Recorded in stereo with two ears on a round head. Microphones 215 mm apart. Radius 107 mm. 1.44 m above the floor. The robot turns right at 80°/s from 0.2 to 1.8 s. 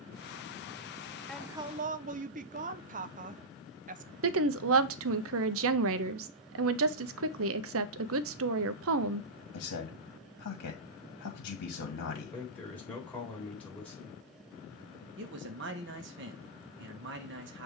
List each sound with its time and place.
1.3 s a woman speaking: 175° left, 0.5 m; by 4.1 s 145° right, 0.5 m
4.2 s a woman speaking: 60° right (ahead or behind), 0.6 m
9.5 s a man speaking: 75° left (ahead or behind), 1.8 m
12.3 s a man speaking: 5° left (ahead or behind), 4 m
15.2 s a man speaking: 50° right (ahead or behind), 0.9 m